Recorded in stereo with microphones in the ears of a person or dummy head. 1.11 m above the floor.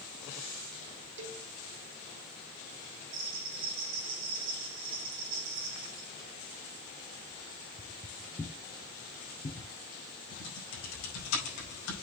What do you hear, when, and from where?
1.2 s a cowbell: 65° right (ahead or behind), 1.5 m
3.1 s a bell: 40° right (ahead or behind), 3.5 m
7.8 s footsteps: 25° right (ahead or behind), 1.1 m; by 9.7 s 30° left (ahead or behind), 2.5 m
10.3 s typing on a keyboard: 80° left, 5 m